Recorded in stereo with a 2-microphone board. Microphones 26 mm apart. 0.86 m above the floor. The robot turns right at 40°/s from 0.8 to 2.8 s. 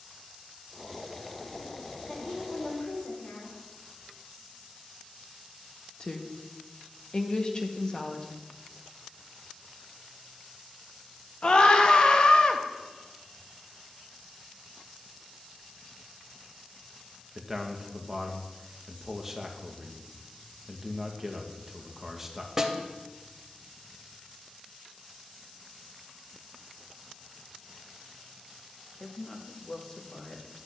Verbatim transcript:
And we will inclusive now. two. English chicken salad. Get down to the bottom and pull a sack over you. And do not get up until the car stops. If not, we'll survive.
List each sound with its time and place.
2.1 s a woman speaking: 35° left (ahead or behind), 3 m; by 3.5 s 60° left (ahead or behind), 3 m
6.0 s a woman speaking: 30° left (ahead or behind), 0.8 m
11.4 s a scream: 40° left (ahead or behind), 0.7 m
17.4 s a man speaking: 15° right (ahead or behind), 0.8 m
22.6 s a snare drum: 15° right (ahead or behind), 0.7 m
29.0 s a woman speaking: 20° left (ahead or behind), 1.1 m